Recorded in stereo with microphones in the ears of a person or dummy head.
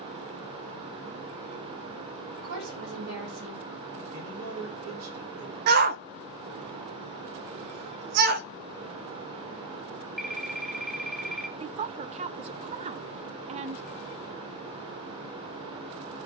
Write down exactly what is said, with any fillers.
Of course it was embarrassing. In another instant... Ah! Ah! He thought her cap was a crown, and...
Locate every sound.
2.3 s a woman speaking: 65° right (ahead or behind), 7 m
4.1 s a man speaking: 85° right, 5 m
5.7 s a shout: 55° right (ahead or behind), 0.8 m
10.2 s a phone ringing: centre (ahead or behind), 2.5 m
11.6 s a woman speaking: 35° right (ahead or behind), 0.8 m